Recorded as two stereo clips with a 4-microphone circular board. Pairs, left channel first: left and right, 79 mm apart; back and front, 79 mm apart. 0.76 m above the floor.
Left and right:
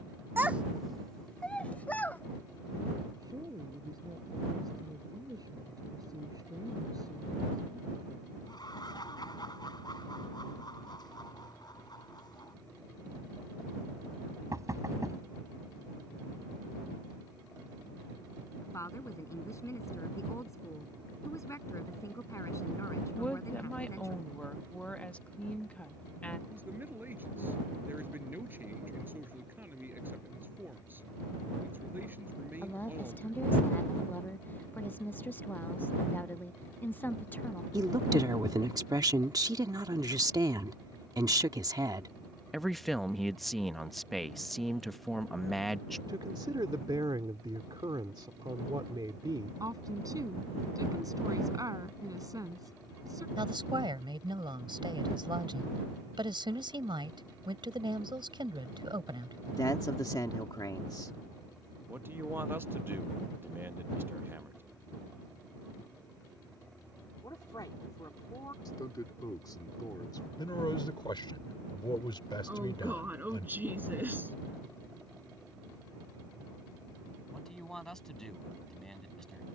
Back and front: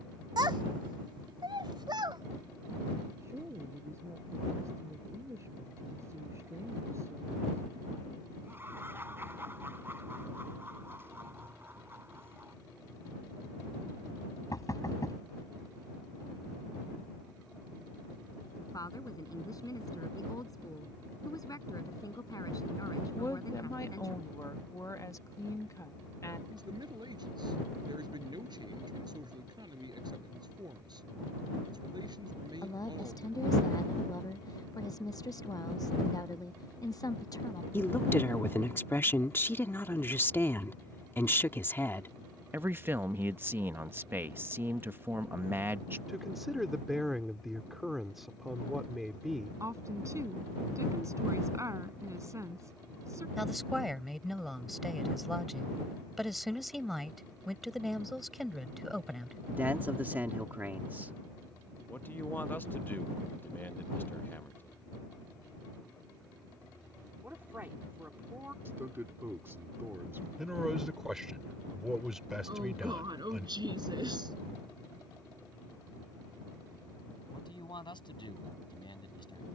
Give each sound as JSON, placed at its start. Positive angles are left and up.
{"t": 0.4, "sound": "a child speaking", "azimuth_deg": -30}
{"t": 3.2, "sound": "a woman speaking", "azimuth_deg": -55}
{"t": 8.4, "sound": "laughter", "azimuth_deg": 60}
{"t": 14.5, "sound": "knocking", "azimuth_deg": -135}
{"t": 18.6, "sound": "a woman speaking", "azimuth_deg": 140}
{"t": 23.1, "sound": "a woman speaking", "azimuth_deg": 155}
{"t": 26.5, "sound": "a man speaking", "azimuth_deg": -25}
{"t": 32.6, "sound": "a woman speaking", "azimuth_deg": 150}
{"t": 37.7, "sound": "a woman speaking", "azimuth_deg": -120}
{"t": 42.5, "sound": "a man speaking", "azimuth_deg": 5}
{"t": 46.1, "sound": "a man speaking", "azimuth_deg": -85}
{"t": 49.6, "sound": "a woman speaking", "azimuth_deg": -50}
{"t": 53.4, "sound": "a woman speaking", "azimuth_deg": -90}
{"t": 59.5, "sound": "a man speaking", "azimuth_deg": 65}
{"t": 61.9, "sound": "a man speaking", "azimuth_deg": -130}
{"t": 67.2, "sound": "a woman speaking", "azimuth_deg": 65}
{"t": 68.7, "sound": "a man speaking", "azimuth_deg": 60}
{"t": 70.4, "sound": "a man speaking", "azimuth_deg": 85}
{"t": 72.5, "sound": "a woman speaking", "azimuth_deg": -25}
{"t": 77.3, "sound": "a man speaking", "azimuth_deg": 175}